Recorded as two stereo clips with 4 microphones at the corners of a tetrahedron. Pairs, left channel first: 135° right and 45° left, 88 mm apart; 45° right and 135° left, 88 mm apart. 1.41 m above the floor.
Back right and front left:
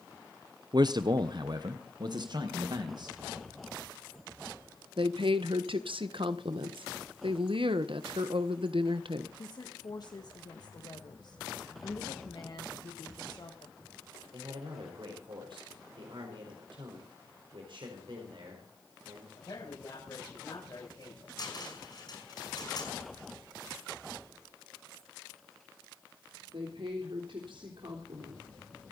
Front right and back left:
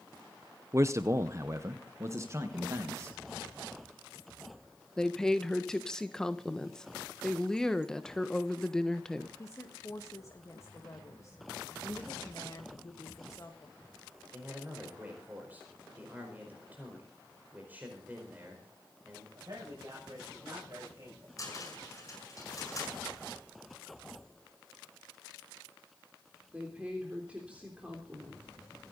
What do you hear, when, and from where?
0.7 s a man speaking: 80° left, 0.7 m
5.0 s a woman speaking: 40° left, 1.3 m
9.4 s a woman speaking: 100° right, 1.7 m
14.3 s a man speaking: 65° left, 4.5 m
19.4 s a man speaking: 175° right, 6.5 m
21.4 s a cupboard door: 95° right, 6 m
26.5 s a woman speaking: 60° left, 3.5 m